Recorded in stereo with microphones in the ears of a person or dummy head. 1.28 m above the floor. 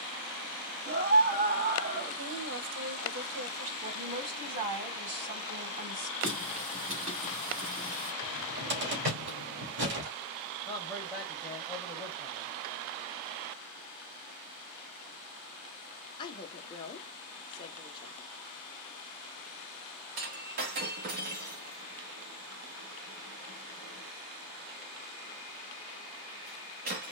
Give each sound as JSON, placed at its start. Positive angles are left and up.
{"t": 0.9, "sound": "a scream", "side_deg": -50, "distance_m": 0.8}
{"t": 2.2, "sound": "a woman speaking", "side_deg": -75, "distance_m": 0.9}
{"t": 3.8, "sound": "a woman speaking", "side_deg": -40, "distance_m": 2.5}
{"t": 6.2, "sound": "a running tap", "side_deg": -40, "distance_m": 1.6}
{"t": 8.2, "sound": "a cupboard door", "side_deg": -55, "distance_m": 1.9}
{"t": 10.7, "sound": "a man speaking", "side_deg": 5, "distance_m": 0.9}
{"t": 16.2, "sound": "a woman speaking", "side_deg": 25, "distance_m": 1.0}
{"t": 20.2, "sound": "breaking glass", "side_deg": -50, "distance_m": 1.0}